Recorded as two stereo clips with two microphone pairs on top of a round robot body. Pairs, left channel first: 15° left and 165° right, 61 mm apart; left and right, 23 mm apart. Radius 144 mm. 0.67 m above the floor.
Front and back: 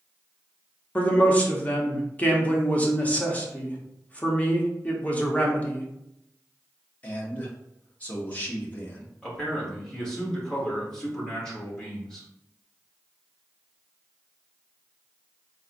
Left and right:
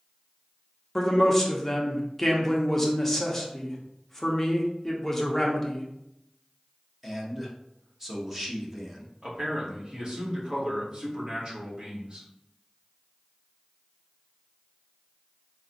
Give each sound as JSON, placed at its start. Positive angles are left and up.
{"t": 0.9, "sound": "a man speaking", "azimuth_deg": -15, "distance_m": 1.2}
{"t": 7.0, "sound": "a man speaking", "azimuth_deg": -45, "distance_m": 1.5}
{"t": 9.2, "sound": "a man speaking", "azimuth_deg": -65, "distance_m": 2.0}